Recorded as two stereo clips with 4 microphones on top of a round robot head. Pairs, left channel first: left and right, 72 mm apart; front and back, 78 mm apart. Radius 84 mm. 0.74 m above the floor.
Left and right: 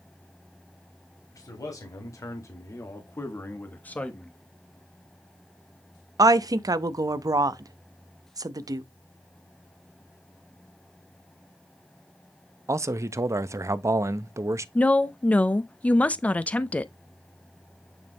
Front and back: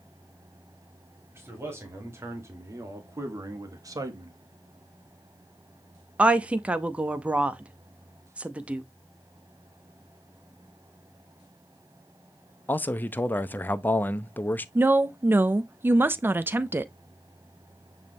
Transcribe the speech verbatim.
Mister Lessingham turned to me, all quivering with excitement. I think I will go abroad, said the Duke. Also, he told Arthur how Balin, the worst... No, no, you must not attempt it.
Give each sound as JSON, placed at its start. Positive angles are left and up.
{"t": 1.3, "sound": "a man speaking", "azimuth_deg": 120, "distance_m": 2.5}
{"t": 6.2, "sound": "a woman speaking", "azimuth_deg": -110, "distance_m": 0.7}
{"t": 12.7, "sound": "a man speaking", "azimuth_deg": -60, "distance_m": 0.6}
{"t": 14.8, "sound": "a woman speaking", "azimuth_deg": 145, "distance_m": 0.5}